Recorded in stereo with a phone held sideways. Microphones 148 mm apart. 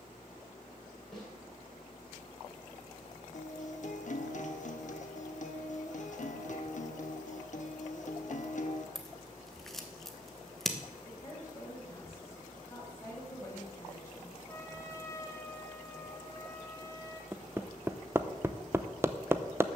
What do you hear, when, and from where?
1.1 s a snare drum: 5° left (ahead or behind), 6 m
3.3 s a guitar: 55° left (ahead or behind), 1.1 m
8.9 s scissors: centre (ahead or behind), 1.2 m
11.1 s a woman speaking: 20° left (ahead or behind), 5.5 m
14.5 s a trumpet: 20° left (ahead or behind), 1.5 m
17.3 s hammering: 15° right (ahead or behind), 0.7 m